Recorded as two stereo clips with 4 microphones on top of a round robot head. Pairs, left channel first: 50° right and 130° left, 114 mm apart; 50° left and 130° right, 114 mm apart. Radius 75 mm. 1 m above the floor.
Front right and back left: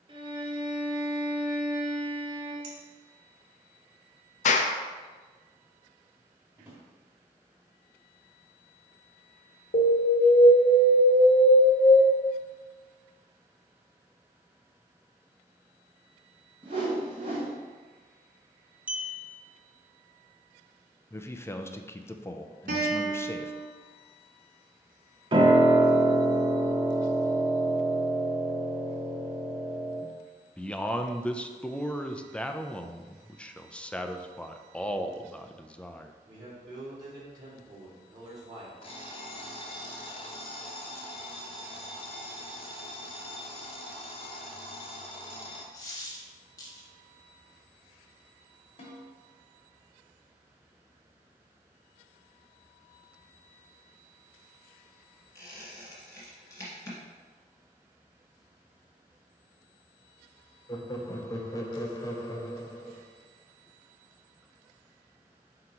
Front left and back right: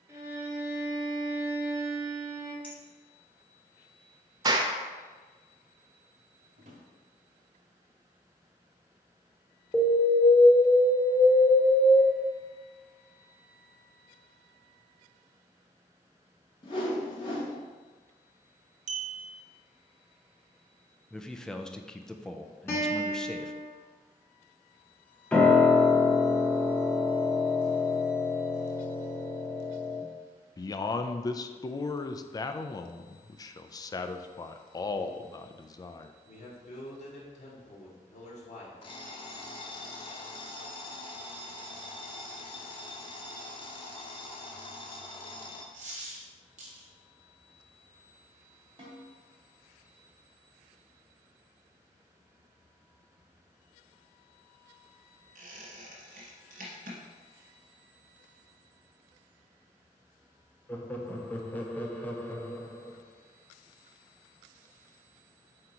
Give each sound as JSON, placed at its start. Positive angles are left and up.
{"t": 0.1, "sound": "a violin", "azimuth_deg": 165, "distance_m": 1.4}
{"t": 2.6, "sound": "a clink", "azimuth_deg": 125, "distance_m": 1.8}
{"t": 4.5, "sound": "a clap", "azimuth_deg": -70, "distance_m": 0.5}
{"t": 6.6, "sound": "a drawer", "azimuth_deg": -150, "distance_m": 1.3}
{"t": 9.7, "sound": "an alarm", "azimuth_deg": -30, "distance_m": 1.0}
{"t": 16.6, "sound": "a whoosh", "azimuth_deg": 95, "distance_m": 1.8}
{"t": 18.9, "sound": "a clink", "azimuth_deg": -150, "distance_m": 0.7}
{"t": 21.1, "sound": "a man speaking", "azimuth_deg": -30, "distance_m": 0.5}
{"t": 22.7, "sound": "a guitar", "azimuth_deg": 115, "distance_m": 1.8}
{"t": 25.3, "sound": "a piano", "azimuth_deg": 120, "distance_m": 1.0}
{"t": 30.6, "sound": "a man speaking", "azimuth_deg": 25, "distance_m": 0.5}
{"t": 36.3, "sound": "a man speaking", "azimuth_deg": 75, "distance_m": 2.5}
{"t": 38.8, "sound": "an alarm clock", "azimuth_deg": 0, "distance_m": 0.9}
{"t": 45.7, "sound": "a dropped coin", "azimuth_deg": -105, "distance_m": 1.6}
{"t": 48.8, "sound": "a snare drum", "azimuth_deg": -85, "distance_m": 2.0}
{"t": 55.4, "sound": "a squeak", "azimuth_deg": -110, "distance_m": 1.8}
{"t": 60.7, "sound": "laughter", "azimuth_deg": -15, "distance_m": 1.0}